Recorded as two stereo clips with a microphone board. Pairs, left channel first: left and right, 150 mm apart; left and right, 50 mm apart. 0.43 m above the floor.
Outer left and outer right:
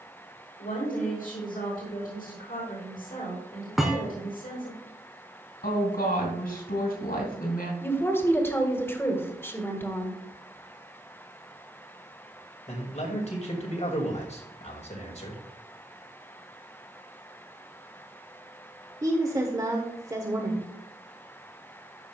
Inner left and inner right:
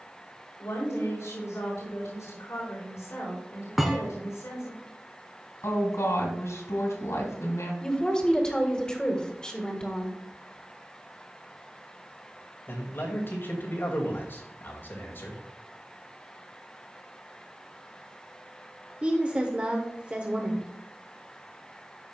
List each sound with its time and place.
0.6 s a woman speaking: 70° left (ahead or behind), 4.5 m
3.8 s a thud: centre (ahead or behind), 1.5 m
5.6 s a woman speaking: 75° left (ahead or behind), 3 m
7.8 s a woman speaking: 15° left (ahead or behind), 1.5 m
12.7 s a man speaking: 50° left (ahead or behind), 2.5 m
19.0 s a woman speaking: 20° right (ahead or behind), 1.1 m